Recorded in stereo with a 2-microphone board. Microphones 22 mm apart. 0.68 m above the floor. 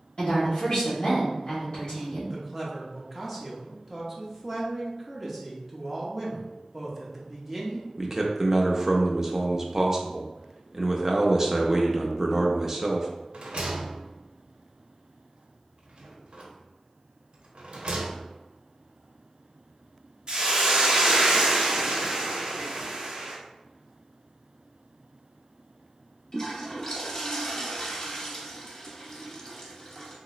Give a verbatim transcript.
and are the first of men, added D'Artagnan. The clever Boccaccio talks with flattering courtesy to all women, both at the beginning. We kept the matter from them as long as possible, and with Alice I waited on Bernard myself.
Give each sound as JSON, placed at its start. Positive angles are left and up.
{"t": 0.2, "sound": "a woman speaking", "side_deg": 40, "distance_m": 1.7}
{"t": 2.3, "sound": "a man speaking", "side_deg": -15, "distance_m": 0.9}
{"t": 8.0, "sound": "a man speaking", "side_deg": -25, "distance_m": 0.5}
{"t": 13.3, "sound": "a rattle", "side_deg": -65, "distance_m": 0.8}
{"t": 20.3, "sound": "a hiss", "side_deg": -45, "distance_m": 0.8}
{"t": 26.3, "sound": "a toilet flushing", "side_deg": 25, "distance_m": 0.7}